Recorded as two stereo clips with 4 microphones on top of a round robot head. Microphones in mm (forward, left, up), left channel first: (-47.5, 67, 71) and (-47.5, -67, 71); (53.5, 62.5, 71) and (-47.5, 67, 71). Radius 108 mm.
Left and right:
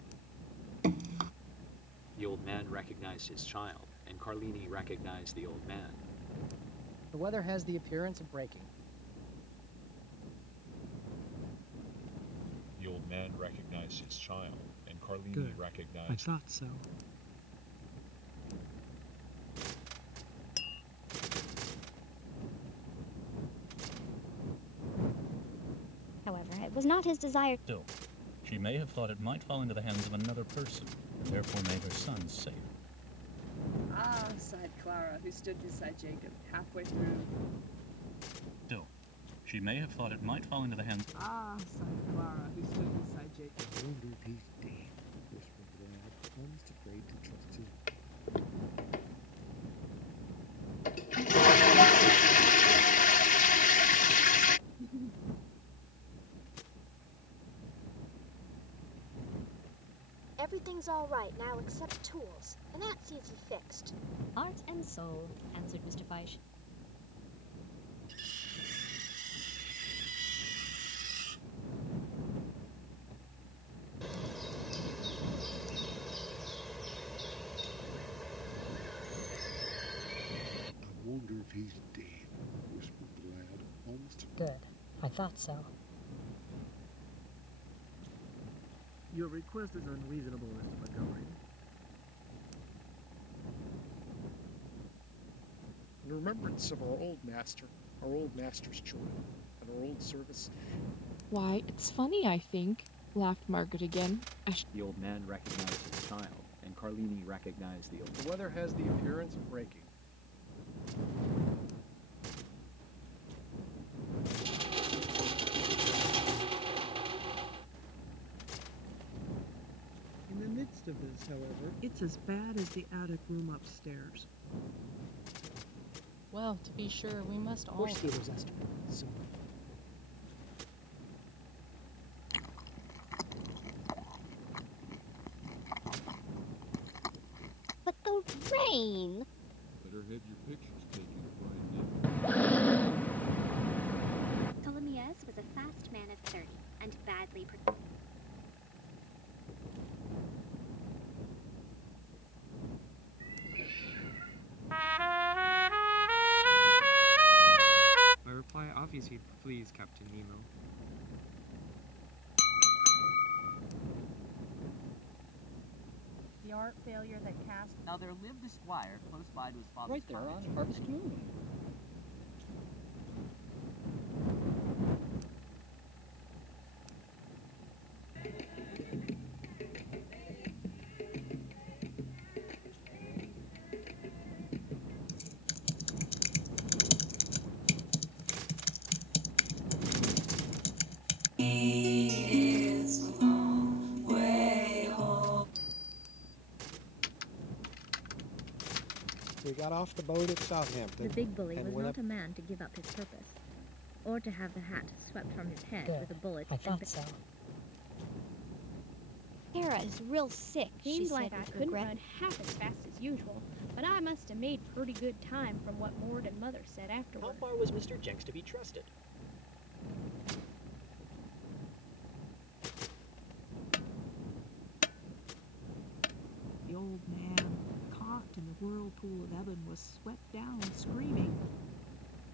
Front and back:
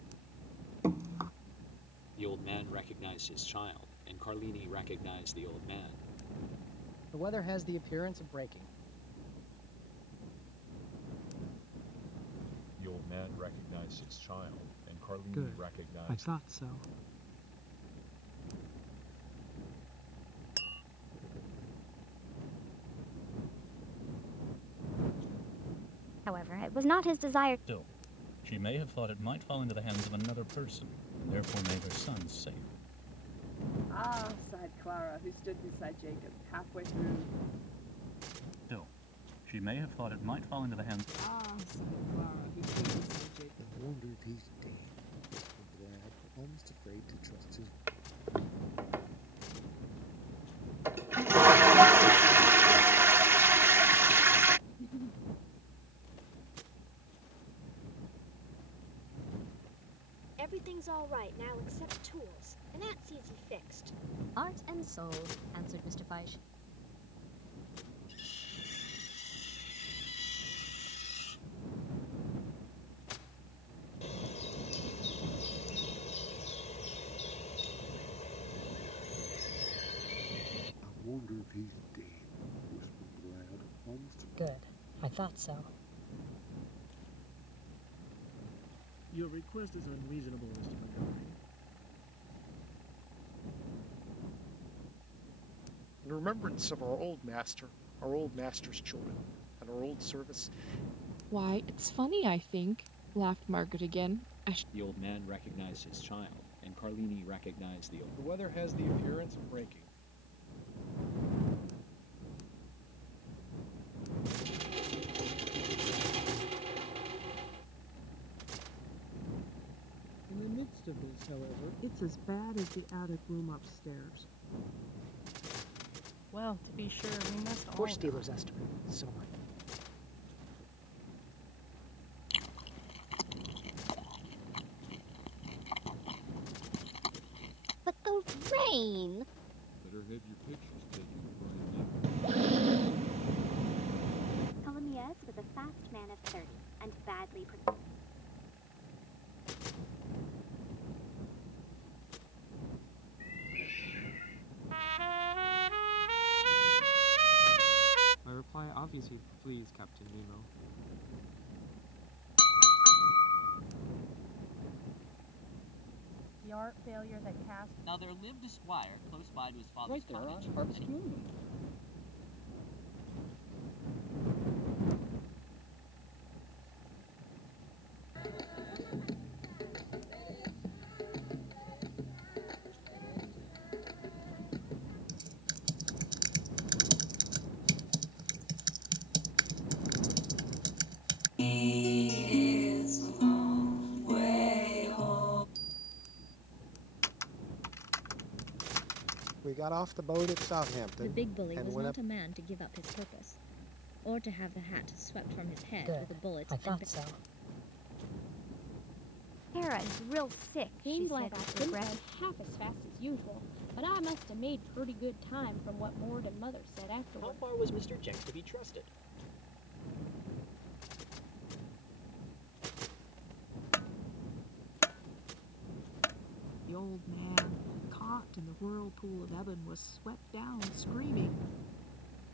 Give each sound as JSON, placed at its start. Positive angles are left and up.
{"t": 0.8, "sound": "dripping", "azimuth_deg": -105}
{"t": 2.2, "sound": "a man speaking", "azimuth_deg": 5}
{"t": 7.1, "sound": "a man speaking", "azimuth_deg": -35}
{"t": 12.8, "sound": "a man speaking", "azimuth_deg": -120}
{"t": 15.3, "sound": "a woman speaking", "azimuth_deg": -100}
{"t": 20.6, "sound": "tapping", "azimuth_deg": 110}
{"t": 26.3, "sound": "a woman speaking", "azimuth_deg": 105}
{"t": 27.7, "sound": "a man speaking", "azimuth_deg": -40}
{"t": 33.9, "sound": "a woman speaking", "azimuth_deg": -80}
{"t": 38.7, "sound": "a man speaking", "azimuth_deg": -110}
{"t": 41.1, "sound": "a woman speaking", "azimuth_deg": 0}
{"t": 43.6, "sound": "a man speaking", "azimuth_deg": 50}
{"t": 47.9, "sound": "a toilet flushing", "azimuth_deg": 110}
{"t": 54.7, "sound": "a giggle", "azimuth_deg": -30}
{"t": 60.4, "sound": "a woman speaking", "azimuth_deg": -150}
{"t": 64.4, "sound": "a woman speaking", "azimuth_deg": 130}
{"t": 68.1, "sound": "cutlery clinking", "azimuth_deg": -45}
{"t": 74.0, "sound": "a bird", "azimuth_deg": 0}
{"t": 80.8, "sound": "a man speaking", "azimuth_deg": -70}
{"t": 84.4, "sound": "a woman speaking", "azimuth_deg": 145}
{"t": 89.1, "sound": "a man speaking", "azimuth_deg": -15}
{"t": 96.0, "sound": "a man speaking", "azimuth_deg": 95}
{"t": 101.3, "sound": "a woman speaking", "azimuth_deg": 140}
{"t": 104.7, "sound": "a man speaking", "azimuth_deg": -15}
{"t": 108.2, "sound": "a man speaking", "azimuth_deg": 0}
{"t": 114.4, "sound": "dishes clattering", "azimuth_deg": -140}
{"t": 120.3, "sound": "a man speaking", "azimuth_deg": -50}
{"t": 121.8, "sound": "a woman speaking", "azimuth_deg": -65}
{"t": 126.3, "sound": "a woman speaking", "azimuth_deg": -60}
{"t": 127.8, "sound": "a man speaking", "azimuth_deg": 95}
{"t": 132.3, "sound": "chewing", "azimuth_deg": 20}
{"t": 137.9, "sound": "a woman speaking", "azimuth_deg": 140}
{"t": 139.8, "sound": "a man speaking", "azimuth_deg": -40}
{"t": 142.0, "sound": "breathing", "azimuth_deg": 170}
{"t": 144.6, "sound": "a woman speaking", "azimuth_deg": -80}
{"t": 147.7, "sound": "a thud", "azimuth_deg": -55}
{"t": 153.2, "sound": "a cat meowing", "azimuth_deg": -25}
{"t": 154.7, "sound": "a trumpet", "azimuth_deg": -170}
{"t": 158.2, "sound": "a man speaking", "azimuth_deg": -60}
{"t": 162.4, "sound": "a clink", "azimuth_deg": 45}
{"t": 166.4, "sound": "a woman speaking", "azimuth_deg": -100}
{"t": 167.8, "sound": "a man speaking", "azimuth_deg": 20}
{"t": 169.9, "sound": "a man speaking", "azimuth_deg": -40}
{"t": 178.2, "sound": "singing", "azimuth_deg": 45}
{"t": 185.1, "sound": "typing on a keyboard", "azimuth_deg": 135}
{"t": 191.4, "sound": "a guitar", "azimuth_deg": -40}
{"t": 195.6, "sound": "a bell", "azimuth_deg": -140}
{"t": 197.0, "sound": "typing on a keyboard", "azimuth_deg": 60}
{"t": 199.4, "sound": "a man speaking", "azimuth_deg": 125}
{"t": 201.0, "sound": "a woman speaking", "azimuth_deg": 10}
{"t": 205.8, "sound": "a woman speaking", "azimuth_deg": 135}
{"t": 209.5, "sound": "a woman speaking", "azimuth_deg": -70}
{"t": 210.8, "sound": "a woman speaking", "azimuth_deg": -55}
{"t": 217.2, "sound": "a man speaking", "azimuth_deg": -40}
{"t": 223.7, "sound": "a clunk", "azimuth_deg": 60}
{"t": 226.7, "sound": "a woman speaking", "azimuth_deg": 35}